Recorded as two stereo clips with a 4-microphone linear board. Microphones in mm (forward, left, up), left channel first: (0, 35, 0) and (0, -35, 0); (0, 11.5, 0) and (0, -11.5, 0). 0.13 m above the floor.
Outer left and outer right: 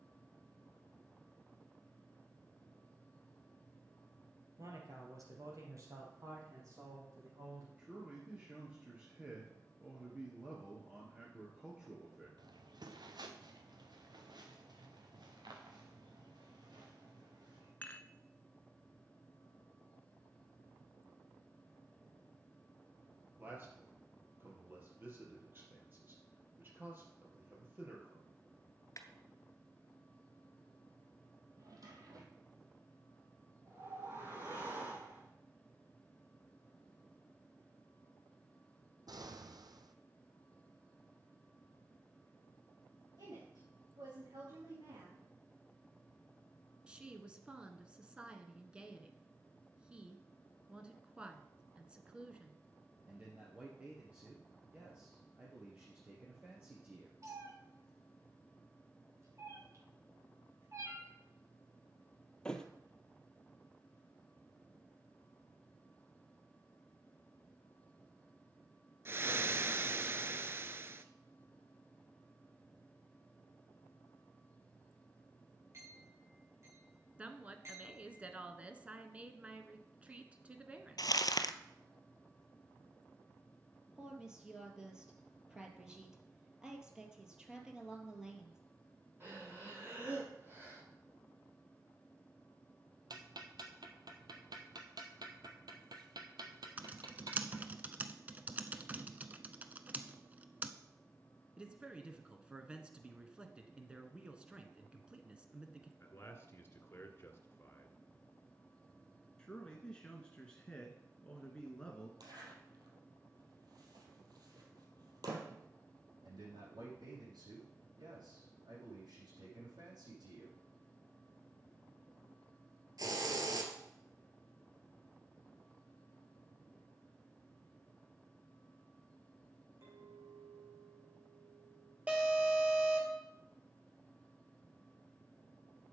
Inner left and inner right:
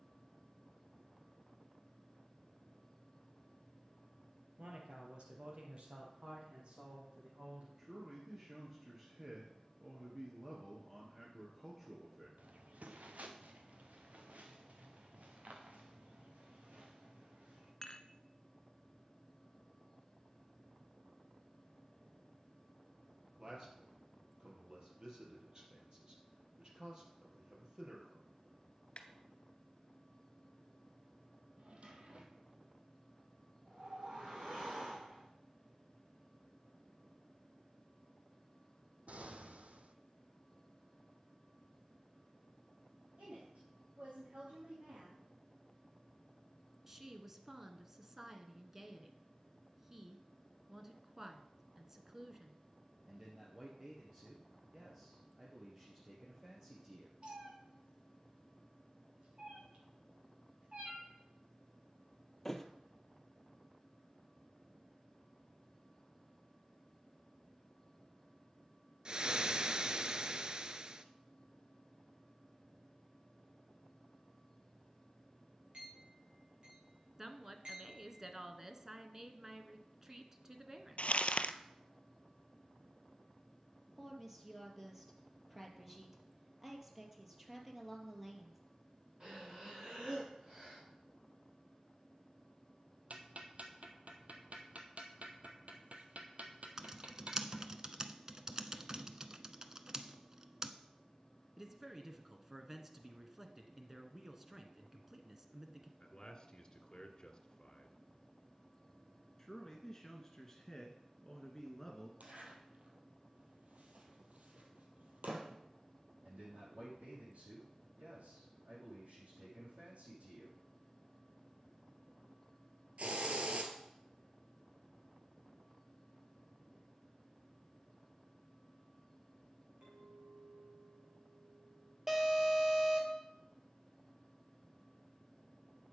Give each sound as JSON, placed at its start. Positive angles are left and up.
{"t": 4.6, "sound": "a man speaking", "side_deg": -50, "distance_m": 3.0}
{"t": 7.8, "sound": "a man speaking", "side_deg": -20, "distance_m": 2.5}
{"t": 12.4, "sound": "footsteps", "side_deg": -85, "distance_m": 1.6}
{"t": 17.8, "sound": "dishes clattering", "side_deg": 25, "distance_m": 0.9}
{"t": 23.4, "sound": "a man speaking", "side_deg": -30, "distance_m": 4.0}
{"t": 29.0, "sound": "a clap", "side_deg": 50, "distance_m": 1.6}
{"t": 31.6, "sound": "a drawer", "side_deg": -55, "distance_m": 2.5}
{"t": 33.7, "sound": "a whoosh", "side_deg": -55, "distance_m": 8.0}
{"t": 39.1, "sound": "an explosion", "side_deg": -75, "distance_m": 1.0}
{"t": 43.2, "sound": "a woman speaking", "side_deg": -80, "distance_m": 5.5}
{"t": 46.9, "sound": "a woman speaking", "side_deg": -15, "distance_m": 1.3}
{"t": 53.1, "sound": "a man speaking", "side_deg": -20, "distance_m": 2.5}
{"t": 57.2, "sound": "a cat meowing", "side_deg": -45, "distance_m": 4.0}
{"t": 62.5, "sound": "a thud", "side_deg": 10, "distance_m": 1.2}
{"t": 69.0, "sound": "frying", "side_deg": -35, "distance_m": 0.7}
{"t": 75.7, "sound": "a clink", "side_deg": -45, "distance_m": 6.5}
{"t": 77.2, "sound": "a woman speaking", "side_deg": -20, "distance_m": 1.3}
{"t": 81.0, "sound": "crumpling", "side_deg": 70, "distance_m": 0.7}
{"t": 84.0, "sound": "a woman speaking", "side_deg": -10, "distance_m": 3.0}
{"t": 89.2, "sound": "breathing", "side_deg": -35, "distance_m": 8.0}
{"t": 93.1, "sound": "ticking", "side_deg": -70, "distance_m": 1.4}
{"t": 96.8, "sound": "typing on a keyboard", "side_deg": -25, "distance_m": 0.7}
{"t": 101.6, "sound": "a man speaking", "side_deg": -15, "distance_m": 1.4}
{"t": 106.0, "sound": "a man speaking", "side_deg": 35, "distance_m": 1.7}
{"t": 109.4, "sound": "a man speaking", "side_deg": 15, "distance_m": 1.5}
{"t": 112.2, "sound": "a zipper", "side_deg": -70, "distance_m": 3.0}
{"t": 116.2, "sound": "a man speaking", "side_deg": -75, "distance_m": 6.5}
{"t": 123.0, "sound": "a hiss", "side_deg": -60, "distance_m": 2.0}
{"t": 129.8, "sound": "a clink", "side_deg": -60, "distance_m": 6.0}
{"t": 132.1, "sound": "an alarm", "side_deg": -20, "distance_m": 2.0}